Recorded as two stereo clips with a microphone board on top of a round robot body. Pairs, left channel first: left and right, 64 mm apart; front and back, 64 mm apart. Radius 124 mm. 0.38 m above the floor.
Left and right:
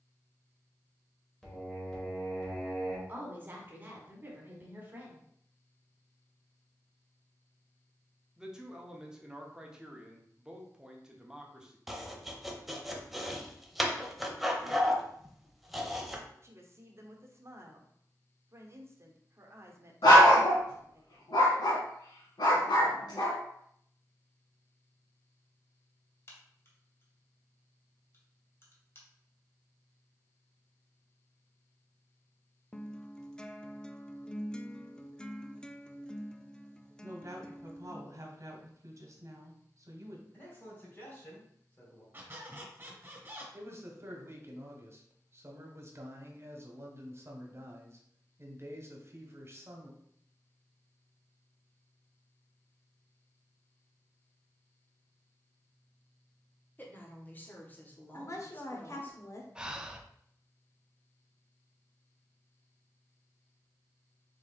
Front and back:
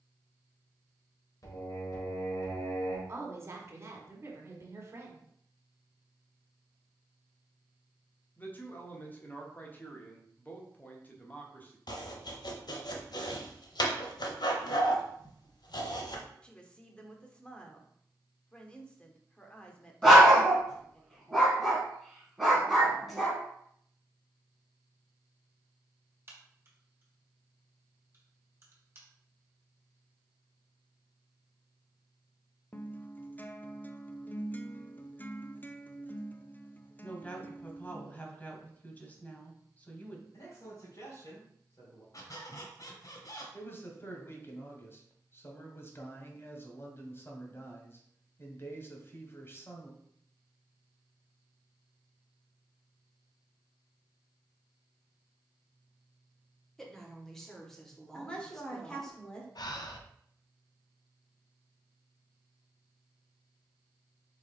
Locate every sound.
1.4 s singing: 10° left, 2 m
3.1 s a woman speaking: 145° right, 1.7 m
8.4 s a man speaking: 20° right, 1.2 m
11.9 s chopping: straight ahead, 0.8 m
16.4 s a woman speaking: 70° right, 1.2 m
20.0 s a dog barking: 95° left, 1.5 m
26.3 s a crack: 135° left, 2 m
32.7 s a guitar: 25° left, 0.6 m
37.0 s a woman speaking: 60° right, 1.4 m
40.3 s a man speaking: 35° left, 3 m
42.1 s a squeak: 30° right, 1.6 m
43.5 s a man speaking: 50° right, 1.4 m
56.8 s a woman speaking: 80° left, 1.4 m
58.1 s a woman speaking: 75° left, 1.4 m
59.5 s breathing: 10° right, 0.7 m